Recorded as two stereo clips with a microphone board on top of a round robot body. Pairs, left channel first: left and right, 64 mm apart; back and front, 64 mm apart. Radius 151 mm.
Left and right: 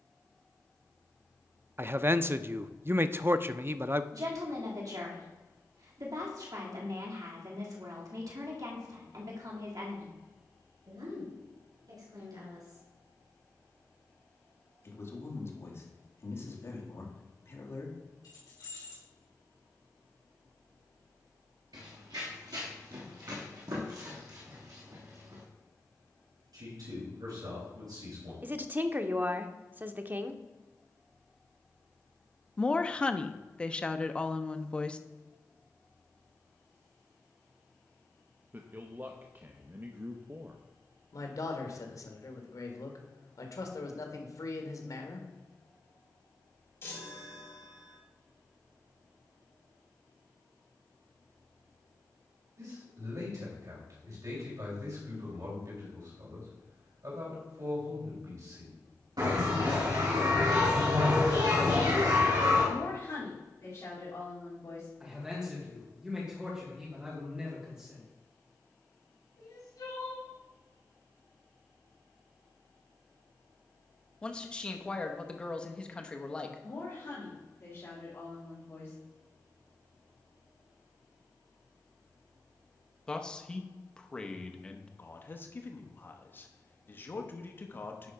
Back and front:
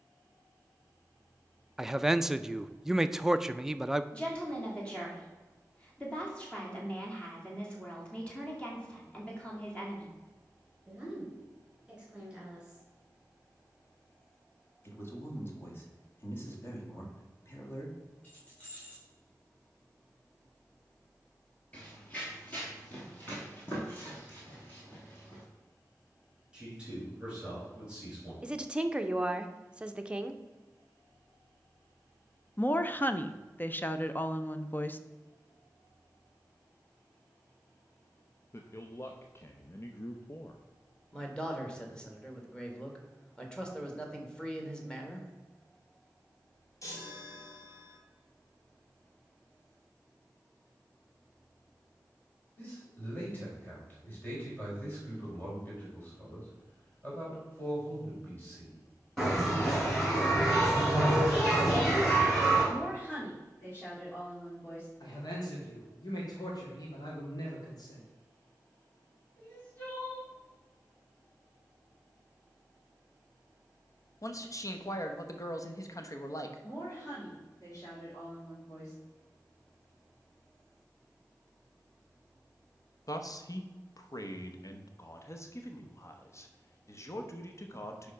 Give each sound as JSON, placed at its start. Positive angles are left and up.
{"t": 1.8, "sound": "a man speaking", "azimuth_deg": -80, "distance_m": 0.6}
{"t": 4.1, "sound": "a woman speaking", "azimuth_deg": -110, "distance_m": 2.5}
{"t": 10.9, "sound": "a woman speaking", "azimuth_deg": -80, "distance_m": 4.0}
{"t": 14.8, "sound": "a man speaking", "azimuth_deg": 130, "distance_m": 2.0}
{"t": 18.2, "sound": "keys jangling", "azimuth_deg": 115, "distance_m": 4.0}
{"t": 21.7, "sound": "running footsteps", "azimuth_deg": -110, "distance_m": 1.2}
{"t": 26.5, "sound": "a man speaking", "azimuth_deg": -80, "distance_m": 4.5}
{"t": 28.4, "sound": "a woman speaking", "azimuth_deg": -60, "distance_m": 0.9}
{"t": 32.6, "sound": "a woman speaking", "azimuth_deg": 150, "distance_m": 0.7}
{"t": 38.5, "sound": "a man speaking", "azimuth_deg": -140, "distance_m": 0.8}
{"t": 41.1, "sound": "a man speaking", "azimuth_deg": 105, "distance_m": 1.8}
{"t": 46.8, "sound": "a chime", "azimuth_deg": 140, "distance_m": 2.5}
{"t": 52.6, "sound": "a man speaking", "azimuth_deg": -120, "distance_m": 4.0}
{"t": 59.2, "sound": "a bell", "azimuth_deg": -90, "distance_m": 3.5}
{"t": 62.7, "sound": "a woman speaking", "azimuth_deg": 125, "distance_m": 4.5}
{"t": 65.0, "sound": "a man speaking", "azimuth_deg": -170, "distance_m": 1.8}
{"t": 69.4, "sound": "crying", "azimuth_deg": 115, "distance_m": 1.8}
{"t": 74.2, "sound": "a man speaking", "azimuth_deg": 165, "distance_m": 1.1}
{"t": 76.6, "sound": "a woman speaking", "azimuth_deg": 135, "distance_m": 3.5}
{"t": 83.1, "sound": "a man speaking", "azimuth_deg": 165, "distance_m": 1.0}
{"t": 85.0, "sound": "a man speaking", "azimuth_deg": 145, "distance_m": 1.1}